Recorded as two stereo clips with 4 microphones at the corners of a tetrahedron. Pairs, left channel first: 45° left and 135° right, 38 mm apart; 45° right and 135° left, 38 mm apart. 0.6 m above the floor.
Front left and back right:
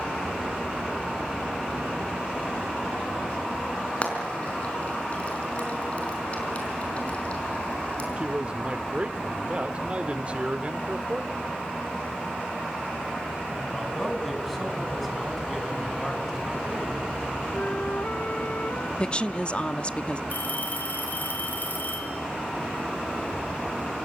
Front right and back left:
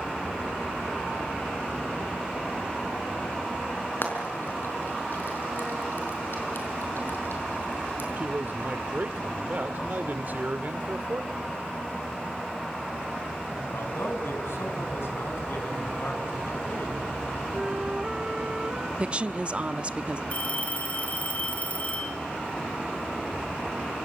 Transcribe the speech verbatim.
She was my great bet, and I didn't see her again for a fortnight. Fiction is honest because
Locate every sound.
4.0 s frying: 15° right, 4.5 m
8.2 s a man speaking: 165° left, 1.5 m
13.7 s a man speaking: 50° right, 4 m
17.5 s a flute: 70° left, 1.0 m
19.0 s a woman speaking: 90° left, 0.8 m
20.3 s a phone ringing: 5° left, 3.5 m